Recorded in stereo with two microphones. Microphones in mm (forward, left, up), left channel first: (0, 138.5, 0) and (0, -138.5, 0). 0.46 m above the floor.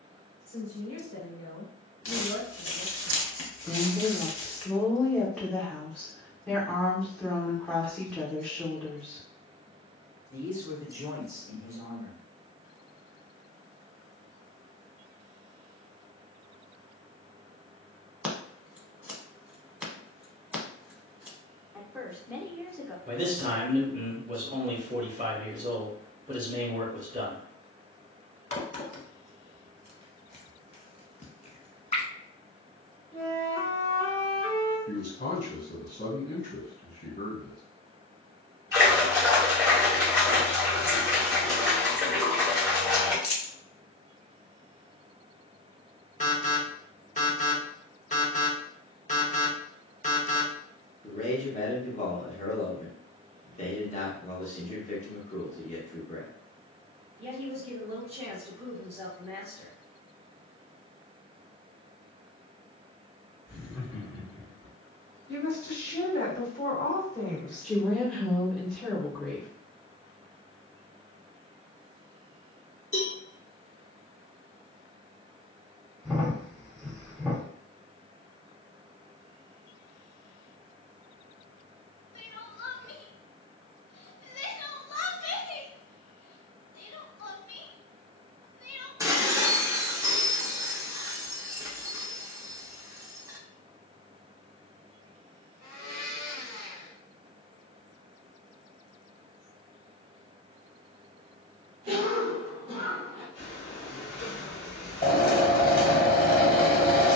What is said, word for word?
Since Junior said no, New York said let's go. Then they walked slowly up to the house, their arms thrown across each other's shoulders. These were the joints in his armor. At first, many years ago. By this time, Newton was only forty-five years old, but his main work was done. He was conscious of a sudden interest as she heard this. The rage of Madame Duval at her elopement faded not while this injured victim of cruelty yet drew breath. Yet he was given little chance to prove himself a master. You must eschew that before all things. She ran home in terrible grief.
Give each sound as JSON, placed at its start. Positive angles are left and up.
{"t": 0.5, "sound": "a woman speaking", "side_deg": 50, "distance_m": 1.2}
{"t": 2.0, "sound": "crumpling", "side_deg": 55, "distance_m": 0.8}
{"t": 3.7, "sound": "a woman speaking", "side_deg": 5, "distance_m": 0.9}
{"t": 10.3, "sound": "a man speaking", "side_deg": -10, "distance_m": 1.0}
{"t": 18.2, "sound": "scissors", "side_deg": -5, "distance_m": 0.6}
{"t": 21.7, "sound": "a woman speaking", "side_deg": -5, "distance_m": 0.8}
{"t": 23.1, "sound": "a man speaking", "side_deg": -25, "distance_m": 1.0}
{"t": 28.5, "sound": "a crack", "side_deg": 25, "distance_m": 0.7}
{"t": 33.1, "sound": "a flute", "side_deg": 30, "distance_m": 1.8}
{"t": 34.9, "sound": "a man speaking", "side_deg": 35, "distance_m": 1.7}
{"t": 38.7, "sound": "a splash", "side_deg": -15, "distance_m": 1.4}
{"t": 43.2, "sound": "a dropped coin", "side_deg": 55, "distance_m": 0.5}
{"t": 46.2, "sound": "an alarm", "side_deg": 30, "distance_m": 0.7}
{"t": 51.0, "sound": "a man speaking", "side_deg": 25, "distance_m": 0.9}
{"t": 57.2, "sound": "a woman speaking", "side_deg": -20, "distance_m": 0.7}
{"t": 63.5, "sound": "laughter", "side_deg": 20, "distance_m": 1.1}
{"t": 65.3, "sound": "a woman speaking", "side_deg": 40, "distance_m": 1.4}
{"t": 67.6, "sound": "a woman speaking", "side_deg": 5, "distance_m": 0.9}
{"t": 72.9, "sound": "a cowbell", "side_deg": 50, "distance_m": 0.7}
{"t": 76.0, "sound": "a crack", "side_deg": 0, "distance_m": 1.6}
{"t": 82.2, "sound": "crying", "side_deg": 60, "distance_m": 0.5}
{"t": 89.0, "sound": "dishes clattering", "side_deg": -10, "distance_m": 0.5}
{"t": 95.6, "sound": "a blender", "side_deg": 80, "distance_m": 0.8}
{"t": 101.9, "sound": "a cough", "side_deg": -20, "distance_m": 0.7}
{"t": 103.3, "sound": "breathing", "side_deg": 40, "distance_m": 1.1}
{"t": 105.0, "sound": "a drill", "side_deg": 35, "distance_m": 0.6}